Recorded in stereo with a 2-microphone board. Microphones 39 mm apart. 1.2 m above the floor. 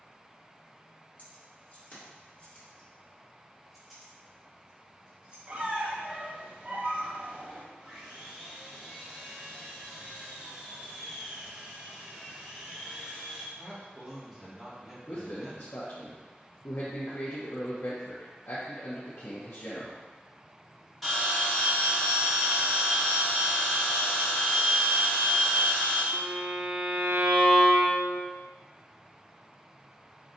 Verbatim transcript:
Ruthven, a Scotsman, who had been created Earl of Brentford, acted under the king as general.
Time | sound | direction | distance
1.2 | keys jangling | 55° left (ahead or behind) | 1.8 m
5.5 | a squeak | 40° right (ahead or behind) | 0.7 m
7.8 | sawing | 10° right (ahead or behind) | 1.6 m
13.6 | a man speaking | 10° right (ahead or behind) | 1.4 m
15.1 | a man speaking | 70° left (ahead or behind) | 0.7 m
21.0 | a bell | centre (ahead or behind) | 1.6 m
26.1 | a violin | 30° right (ahead or behind) | 0.5 m